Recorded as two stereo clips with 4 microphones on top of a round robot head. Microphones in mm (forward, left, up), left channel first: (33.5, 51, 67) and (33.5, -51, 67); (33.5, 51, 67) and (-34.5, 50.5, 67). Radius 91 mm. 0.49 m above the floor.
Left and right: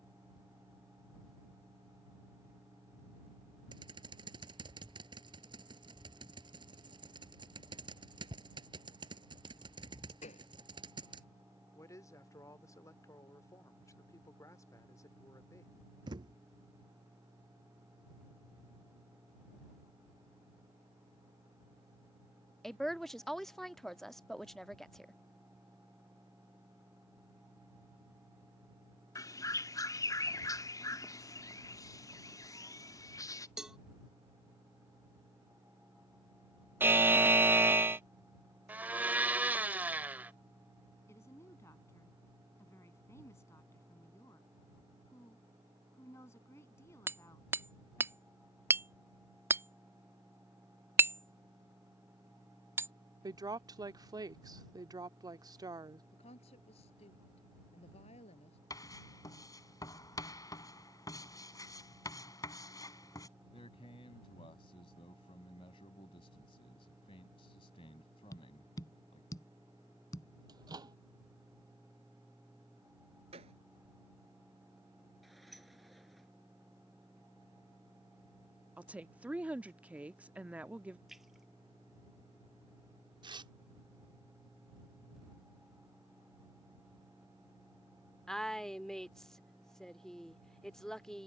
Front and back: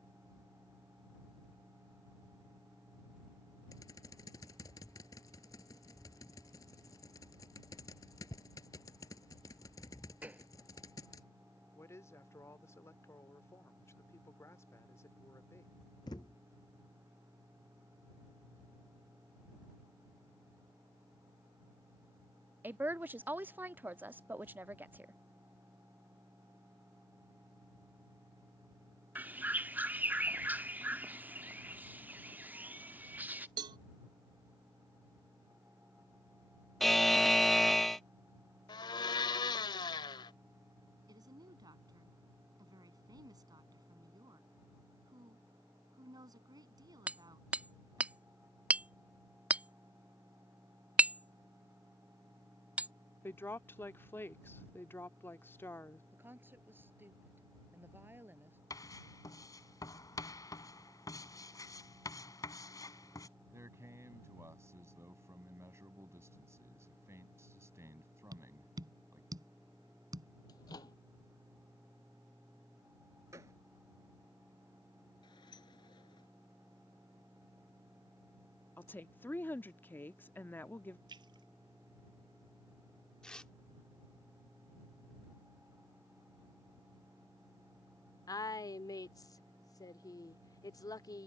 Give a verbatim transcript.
What is, after all, this electoral reform, which the people grasp at as if it were a babe? A bird which is always flying towards us, but which never gets here. They dropped like flakes, they dropped like stars. The concert was stupid, and the violinist... There came to us, as though from immeasurable distances, a faint, sustained thrumming, like... I'll take three hundred cakes, and that will give... "Aye, mates," said he, "it's lucky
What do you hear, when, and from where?
3.7 s typing on a keyboard: 50° right
10.2 s a gunshot: 115° left
11.8 s a man speaking: 35° left
16.1 s a thud: 45° right
22.6 s a woman speaking: 170° left
29.1 s a bird: 125° left
33.6 s a cowbell: 175° right
36.8 s a buzzer: 85° right
38.7 s a blender: 15° right
41.1 s a woman speaking: 155° left
47.1 s hammering: 130° right
53.2 s a woman speaking: 50° right
56.1 s a woman speaking: 120° left
58.7 s writing: 35° left
63.5 s a man speaking: 130° left
68.3 s tapping: 150° left
70.5 s a microwave: 40° right
73.3 s a gunshot: 125° right
75.2 s a sliding door: straight ahead
78.8 s a woman speaking: 25° right
81.1 s a splash: straight behind
83.2 s tearing paper: 75° right
88.3 s a woman speaking: 5° left